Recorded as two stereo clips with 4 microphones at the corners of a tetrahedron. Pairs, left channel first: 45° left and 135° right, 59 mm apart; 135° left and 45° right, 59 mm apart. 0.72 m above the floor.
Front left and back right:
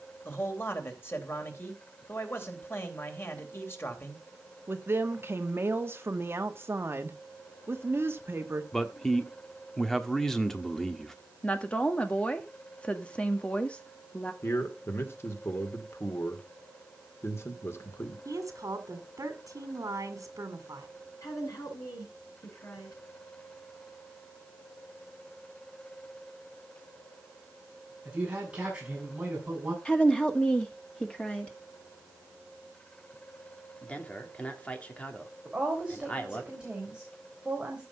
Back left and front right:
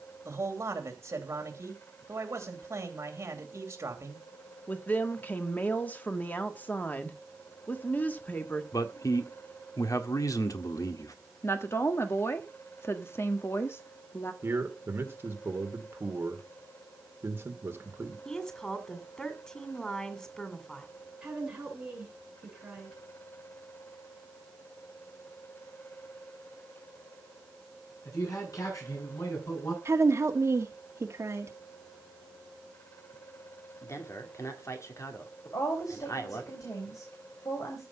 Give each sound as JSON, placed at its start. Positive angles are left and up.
{"t": 0.2, "sound": "a man speaking", "azimuth_deg": -5, "distance_m": 3.0}
{"t": 4.7, "sound": "a woman speaking", "azimuth_deg": -170, "distance_m": 1.6}
{"t": 8.7, "sound": "a man speaking", "azimuth_deg": 130, "distance_m": 1.4}
{"t": 11.4, "sound": "a woman speaking", "azimuth_deg": 110, "distance_m": 1.5}
{"t": 14.4, "sound": "a man speaking", "azimuth_deg": 5, "distance_m": 2.0}
{"t": 18.2, "sound": "a woman speaking", "azimuth_deg": -150, "distance_m": 2.5}
{"t": 21.2, "sound": "a woman speaking", "azimuth_deg": 35, "distance_m": 6.0}
{"t": 28.1, "sound": "a man speaking", "azimuth_deg": 155, "distance_m": 6.0}
{"t": 29.9, "sound": "a woman speaking", "azimuth_deg": -25, "distance_m": 1.5}
{"t": 33.8, "sound": "a man speaking", "azimuth_deg": 115, "distance_m": 2.0}
{"t": 35.5, "sound": "a woman speaking", "azimuth_deg": 155, "distance_m": 3.5}